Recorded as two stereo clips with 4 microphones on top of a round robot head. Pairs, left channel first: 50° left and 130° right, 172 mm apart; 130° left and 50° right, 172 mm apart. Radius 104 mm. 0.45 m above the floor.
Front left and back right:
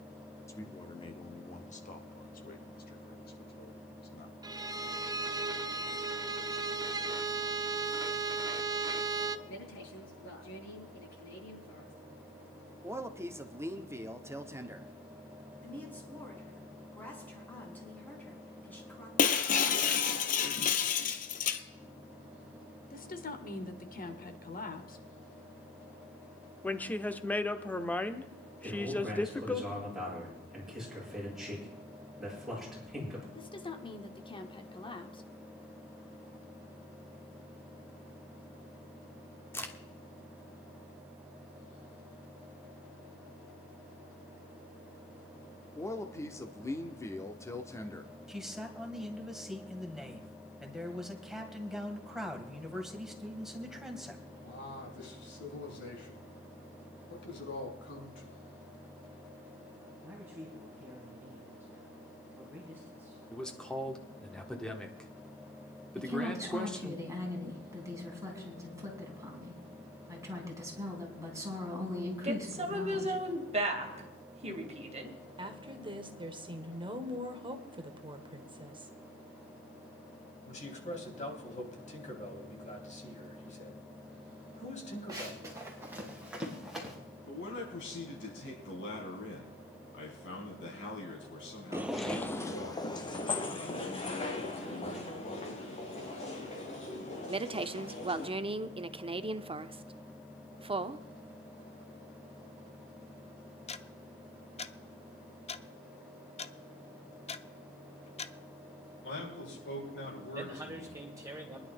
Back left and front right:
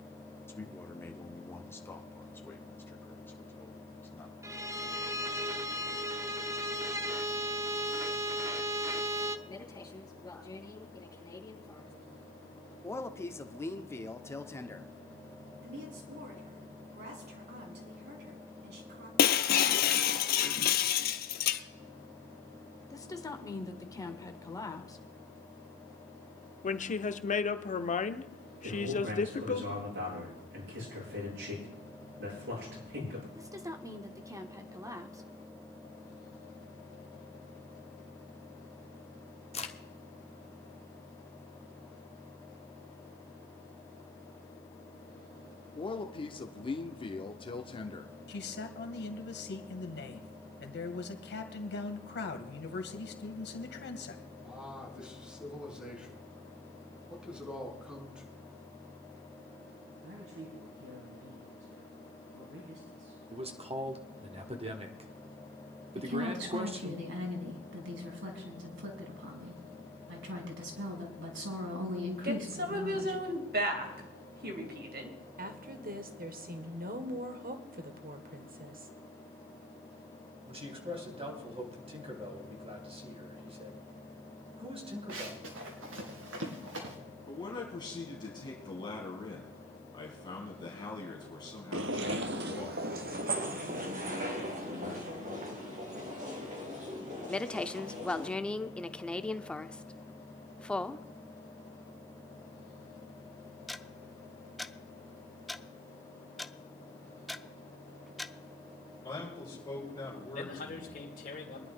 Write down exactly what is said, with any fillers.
Sweetwater made only one stop on his way to Mister Ferguson's home. It was not. Meditations while journeying in a Canadian forest. Boil a piece of lean veal till tender. The man swore, grasped her arm till he hurt her, and she cried. This does not mean that the camp had collapsed. When she has made up her mind, she is as difficult. His arm about her and kissed her faded cheek that flushed pink. This does not mean that the camp had collapsed. Boil a piece of lean veal till tender. She sat on the end of a seat in the nave, and there was a capped-and-gowned crowd of university students in the transept. Ah, this is civilization. What does it all come to? Irish people appear on the news for great distance. It was called an epidemic. But the grand question... the agony that these reflections inflicted upon me. I tried to dispel them, but sorrow only increased. Get some of his own back, he repeated. After this, there seemed no more hope for the poor princess. When she expressed a doubtful hope that Tinkerbell would be glad to see her, he said, "Who is Tinkerbell?" But when I proceeded to take the ladder in, I found that the halyards were somehow... Meditations while journeying in a Canadian forest. Four. My uncle spoke not words. And hunters came tearing up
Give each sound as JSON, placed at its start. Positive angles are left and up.
{"t": 0.5, "sound": "a man speaking", "azimuth_deg": 85, "distance_m": 1.3}
{"t": 4.4, "sound": "a violin", "azimuth_deg": -100, "distance_m": 0.8}
{"t": 9.5, "sound": "a woman speaking", "azimuth_deg": 60, "distance_m": 8.0}
{"t": 12.8, "sound": "a man speaking", "azimuth_deg": 180, "distance_m": 1.2}
{"t": 15.6, "sound": "a woman speaking", "azimuth_deg": -30, "distance_m": 5.5}
{"t": 19.2, "sound": "breaking glass", "azimuth_deg": 95, "distance_m": 0.8}
{"t": 22.9, "sound": "a woman speaking", "azimuth_deg": 65, "distance_m": 1.8}
{"t": 26.6, "sound": "a woman speaking", "azimuth_deg": 130, "distance_m": 1.0}
{"t": 28.6, "sound": "a man speaking", "azimuth_deg": -40, "distance_m": 9.5}
{"t": 33.4, "sound": "a woman speaking", "azimuth_deg": 10, "distance_m": 1.5}
{"t": 39.5, "sound": "a crack", "azimuth_deg": 120, "distance_m": 1.4}
{"t": 45.8, "sound": "a man speaking", "azimuth_deg": 110, "distance_m": 1.0}
{"t": 48.3, "sound": "a man speaking", "azimuth_deg": 145, "distance_m": 2.5}
{"t": 54.4, "sound": "a man speaking", "azimuth_deg": 35, "distance_m": 5.5}
{"t": 60.0, "sound": "a man speaking", "azimuth_deg": -50, "distance_m": 3.5}
{"t": 63.3, "sound": "a man speaking", "azimuth_deg": -30, "distance_m": 1.6}
{"t": 66.0, "sound": "a woman speaking", "azimuth_deg": -55, "distance_m": 4.0}
{"t": 72.2, "sound": "a woman speaking", "azimuth_deg": -80, "distance_m": 2.5}
{"t": 75.4, "sound": "a woman speaking", "azimuth_deg": -70, "distance_m": 1.8}
{"t": 80.5, "sound": "a man speaking", "azimuth_deg": 5, "distance_m": 4.0}
{"t": 85.1, "sound": "running footsteps", "azimuth_deg": -60, "distance_m": 4.0}
{"t": 87.3, "sound": "a man speaking", "azimuth_deg": 60, "distance_m": 3.5}
{"t": 91.7, "sound": "footsteps", "azimuth_deg": -55, "distance_m": 0.7}
{"t": 97.3, "sound": "a woman speaking", "azimuth_deg": -155, "distance_m": 0.8}
{"t": 103.7, "sound": "ticking", "azimuth_deg": 40, "distance_m": 0.7}
{"t": 109.0, "sound": "a man speaking", "azimuth_deg": 55, "distance_m": 7.0}
{"t": 110.3, "sound": "a man speaking", "azimuth_deg": 160, "distance_m": 3.0}